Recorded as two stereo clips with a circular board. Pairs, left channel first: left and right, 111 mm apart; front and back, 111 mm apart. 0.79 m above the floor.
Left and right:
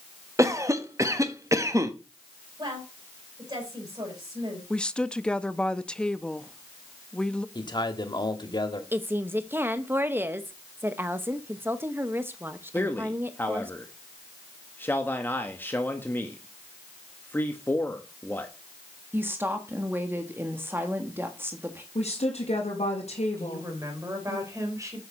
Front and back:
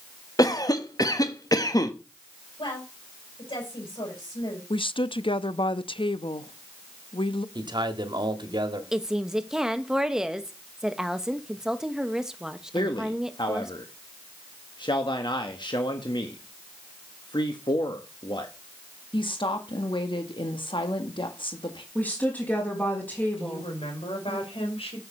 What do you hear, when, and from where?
0.4 s a cough: 40° right, 1.4 m
2.6 s a woman speaking: 40° right, 5.5 m
4.7 s a woman speaking: 10° left, 0.8 m
7.5 s a man speaking: 135° left, 1.6 m
8.9 s a woman speaking: 105° right, 1.0 m
12.7 s a man speaking: 25° left, 1.4 m
19.1 s a woman speaking: 25° right, 1.6 m
21.9 s a woman speaking: 75° left, 3.5 m
23.4 s a woman speaking: 30° right, 4 m